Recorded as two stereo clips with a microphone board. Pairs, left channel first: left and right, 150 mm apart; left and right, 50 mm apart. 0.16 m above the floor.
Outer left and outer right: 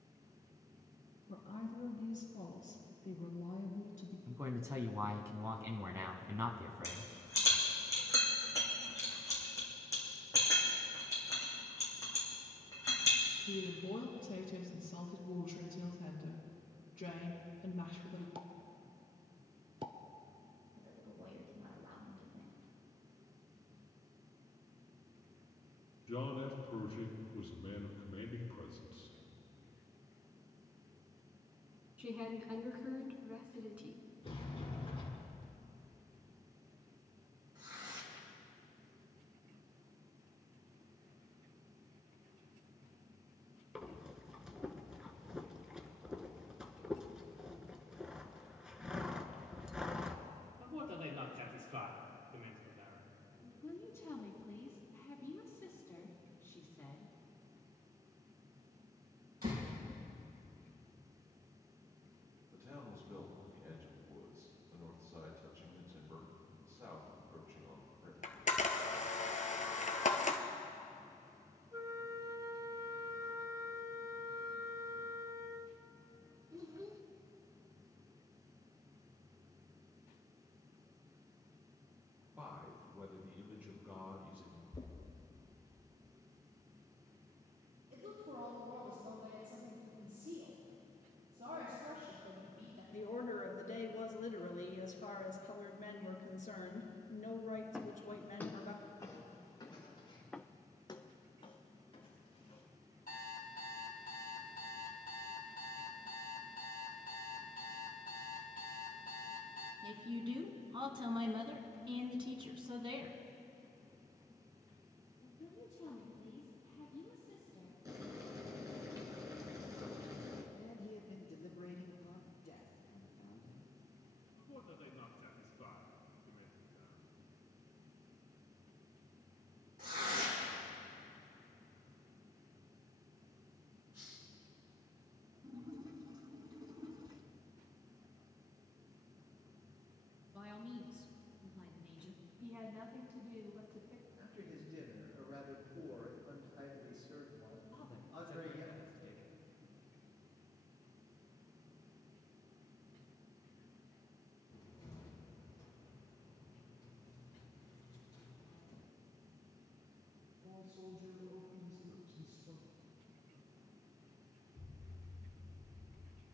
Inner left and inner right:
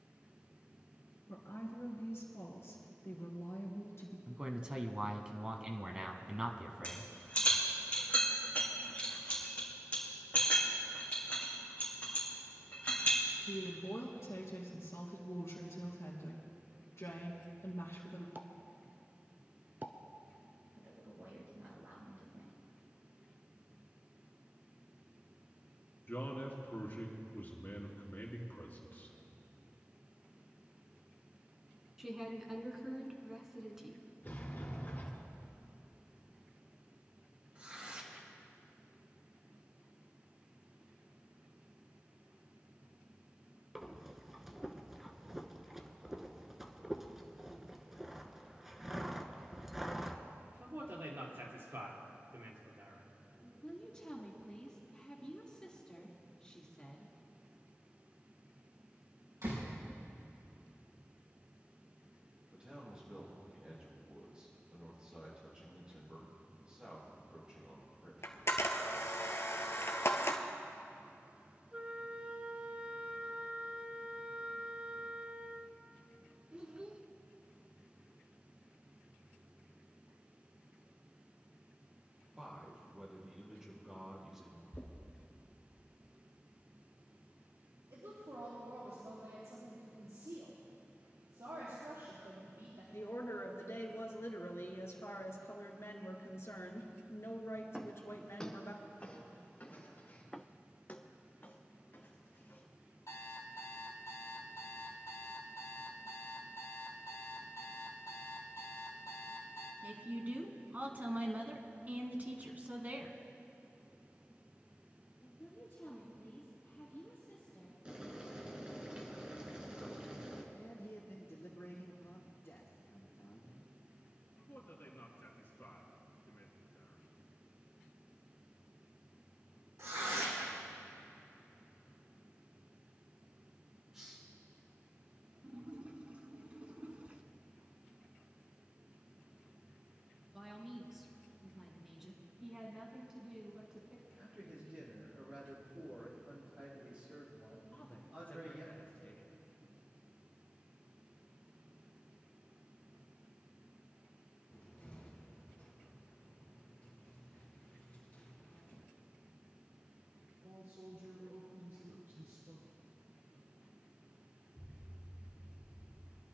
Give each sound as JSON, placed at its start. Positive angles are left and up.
{"t": 1.3, "sound": "a woman speaking", "side_deg": 55, "distance_m": 2.5}
{"t": 4.3, "sound": "a man speaking", "side_deg": -20, "distance_m": 1.1}
{"t": 6.8, "sound": "a rattle", "side_deg": 20, "distance_m": 4.0}
{"t": 13.4, "sound": "a woman speaking", "side_deg": 65, "distance_m": 3.0}
{"t": 18.4, "sound": "a pop", "side_deg": -40, "distance_m": 0.7}
{"t": 20.8, "sound": "a woman speaking", "side_deg": -45, "distance_m": 3.0}
{"t": 26.1, "sound": "a man speaking", "side_deg": 45, "distance_m": 2.5}
{"t": 32.0, "sound": "a woman speaking", "side_deg": -10, "distance_m": 1.9}
{"t": 34.2, "sound": "a sliding door", "side_deg": 40, "distance_m": 2.0}
{"t": 37.5, "sound": "tearing paper", "side_deg": -30, "distance_m": 2.0}
{"t": 43.8, "sound": "breathing", "side_deg": -5, "distance_m": 1.0}
{"t": 50.6, "sound": "a man speaking", "side_deg": -55, "distance_m": 3.0}
{"t": 53.4, "sound": "a woman speaking", "side_deg": 20, "distance_m": 1.9}
{"t": 59.4, "sound": "a door slam", "side_deg": -75, "distance_m": 5.0}
{"t": 62.5, "sound": "a man speaking", "side_deg": -20, "distance_m": 5.5}
{"t": 68.2, "sound": "a camera shutter", "side_deg": 55, "distance_m": 1.1}
{"t": 71.7, "sound": "a flute", "side_deg": -25, "distance_m": 0.8}
{"t": 76.5, "sound": "a child speaking", "side_deg": -25, "distance_m": 1.3}
{"t": 82.4, "sound": "a man speaking", "side_deg": -10, "distance_m": 3.5}
{"t": 84.7, "sound": "knocking", "side_deg": 25, "distance_m": 2.0}
{"t": 87.9, "sound": "a woman speaking", "side_deg": -65, "distance_m": 3.5}
{"t": 92.9, "sound": "a woman speaking", "side_deg": 60, "distance_m": 2.0}
{"t": 97.7, "sound": "footsteps", "side_deg": -5, "distance_m": 2.0}
{"t": 100.3, "sound": "footsteps", "side_deg": 5, "distance_m": 0.7}
{"t": 103.1, "sound": "an alarm clock", "side_deg": 70, "distance_m": 2.0}
{"t": 109.8, "sound": "a woman speaking", "side_deg": -35, "distance_m": 1.3}
{"t": 115.2, "sound": "a woman speaking", "side_deg": 30, "distance_m": 3.5}
{"t": 117.8, "sound": "boiling", "side_deg": -20, "distance_m": 1.9}
{"t": 120.5, "sound": "a man speaking", "side_deg": 50, "distance_m": 2.5}
{"t": 124.3, "sound": "a man speaking", "side_deg": 50, "distance_m": 2.5}
{"t": 129.8, "sound": "tearing paper", "side_deg": -70, "distance_m": 4.0}
{"t": 133.9, "sound": "a hiss", "side_deg": -15, "distance_m": 2.5}
{"t": 135.4, "sound": "a splash", "side_deg": -30, "distance_m": 0.9}
{"t": 140.3, "sound": "a woman speaking", "side_deg": -10, "distance_m": 3.0}
{"t": 142.4, "sound": "a woman speaking", "side_deg": -15, "distance_m": 1.4}
{"t": 144.2, "sound": "a man speaking", "side_deg": -30, "distance_m": 5.5}
{"t": 147.7, "sound": "a woman speaking", "side_deg": 30, "distance_m": 2.5}
{"t": 154.5, "sound": "a cupboard door", "side_deg": 25, "distance_m": 3.0}
{"t": 160.4, "sound": "a man speaking", "side_deg": -50, "distance_m": 2.5}
{"t": 164.6, "sound": "an explosion", "side_deg": 50, "distance_m": 2.5}